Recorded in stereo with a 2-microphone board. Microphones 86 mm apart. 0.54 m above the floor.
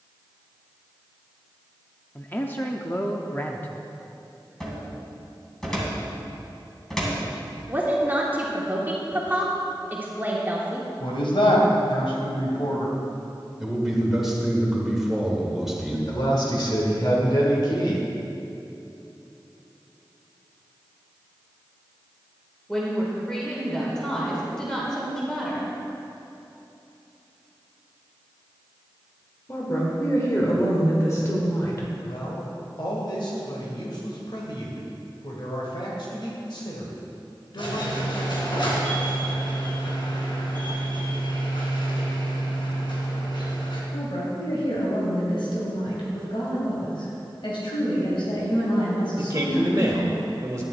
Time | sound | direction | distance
2.1 | a man speaking | 20° left (ahead or behind) | 0.7 m
4.6 | a cupboard door | 5° left (ahead or behind) | 2 m
7.7 | a woman speaking | 25° right (ahead or behind) | 1.5 m
11.0 | a man speaking | 75° left (ahead or behind) | 2.5 m
13.6 | a man speaking | 5° right (ahead or behind) | 2.5 m
16.1 | a man speaking | 55° left (ahead or behind) | 2 m
22.7 | a woman speaking | 5° left (ahead or behind) | 2 m
29.5 | a woman speaking | 35° left (ahead or behind) | 2 m
32.0 | a man speaking | 65° left (ahead or behind) | 2 m
37.6 | a squeak | 70° left (ahead or behind) | 3 m
43.9 | a woman speaking | 75° left (ahead or behind) | 2.5 m
49.2 | a man speaking | 35° right (ahead or behind) | 2 m